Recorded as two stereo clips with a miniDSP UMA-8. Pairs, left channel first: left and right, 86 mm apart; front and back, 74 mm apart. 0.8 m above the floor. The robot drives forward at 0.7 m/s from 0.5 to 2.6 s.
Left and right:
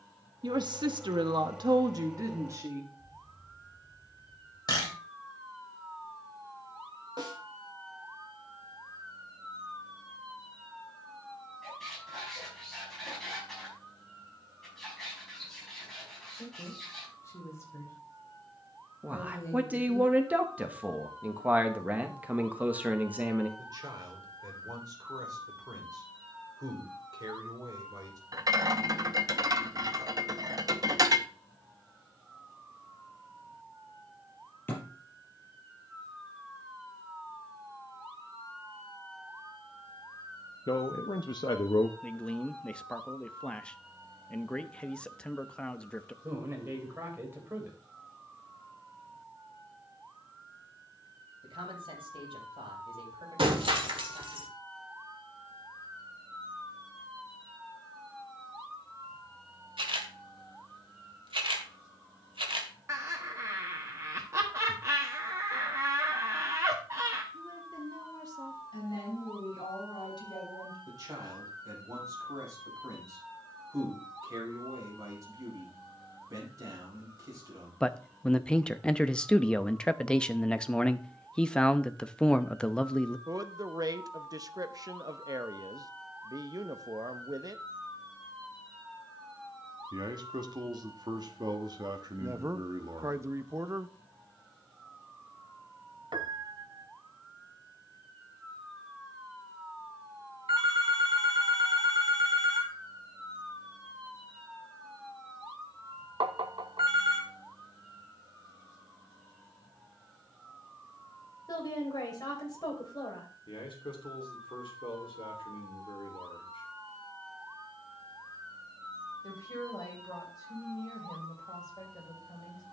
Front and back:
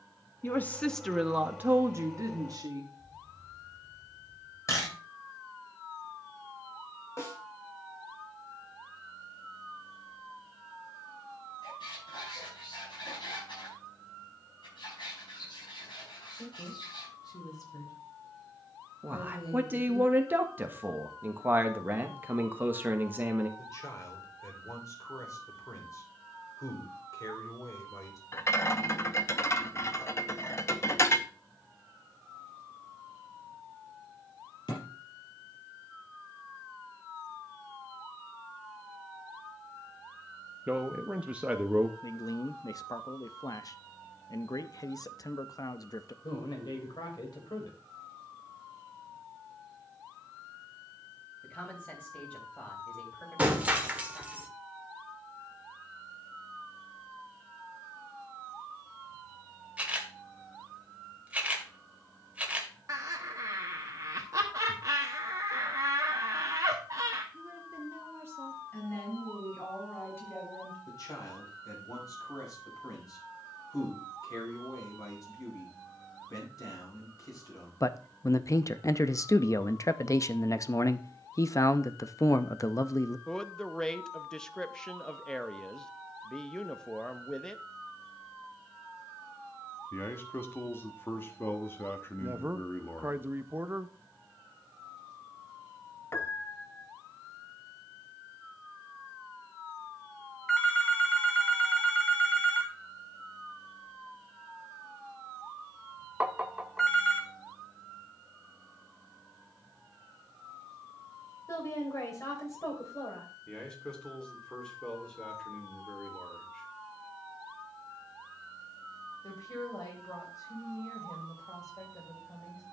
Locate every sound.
0.4 s a woman speaking: 60° right, 0.9 m; by 2.9 s 145° right, 1.4 m
3.0 s an explosion: 35° right, 4.5 m
4.7 s a camera shutter: 45° left, 4 m
7.2 s a snare drum: 55° right, 2.5 m
11.6 s a squeak: 5° left, 4.5 m
16.4 s a woman speaking: 30° left, 3 m
19.0 s a man speaking: 145° right, 1.1 m
23.6 s a man speaking: 45° right, 2.5 m
28.3 s a rattle: 50° right, 0.7 m
34.7 s a thud: 25° left, 4 m
40.7 s a man speaking: 110° left, 0.6 m
42.0 s a man speaking: 15° left, 0.6 m
46.2 s a man speaking: 25° right, 3 m
51.4 s a man speaking: 70° right, 4 m
53.4 s breaking glass: 110° right, 1.5 m
59.8 s a camera shutter: 105° right, 1.5 m
62.9 s laughter: 145° right, 1.5 m
67.3 s a woman speaking: 120° right, 1.8 m
68.7 s a woman speaking: 60° left, 6 m
70.9 s a man speaking: 40° right, 5 m
77.8 s a man speaking: 15° left, 0.5 m
83.3 s a man speaking: 80° right, 0.7 m
89.9 s a man speaking: 60° right, 1.3 m
92.2 s a man speaking: 130° right, 0.6 m
96.1 s a piano: 60° right, 0.7 m
100.5 s a phone ringing: 85° right, 3 m
106.2 s tapping: 105° right, 0.6 m
111.5 s a woman speaking: 45° left, 3.5 m
113.5 s a man speaking: 80° left, 2.5 m
119.2 s a woman speaking: 45° left, 4 m